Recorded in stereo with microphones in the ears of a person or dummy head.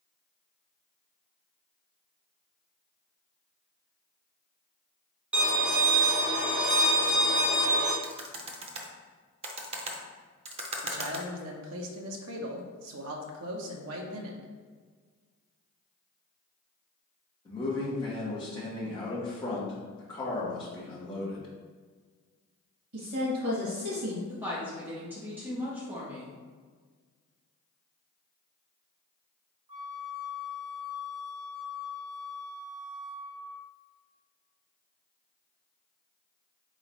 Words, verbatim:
The child was then placed in his cradle, swathed close in white linen. The moving van was standing out in front. The car must be unloaded. He said 'twas a sissy. The fight is beginning to be too much for me.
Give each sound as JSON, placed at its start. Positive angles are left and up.
{"t": 5.3, "sound": "a violin", "side_deg": -10, "distance_m": 0.9}
{"t": 8.0, "sound": "typing on a keyboard", "side_deg": -30, "distance_m": 0.6}
{"t": 10.8, "sound": "a man speaking", "side_deg": -75, "distance_m": 0.8}
{"t": 17.4, "sound": "a man speaking", "side_deg": 20, "distance_m": 1.0}
{"t": 22.9, "sound": "a woman speaking", "side_deg": -55, "distance_m": 1.2}
{"t": 24.3, "sound": "a woman speaking", "side_deg": -10, "distance_m": 1.2}
{"t": 29.7, "sound": "a flute", "side_deg": -30, "distance_m": 0.6}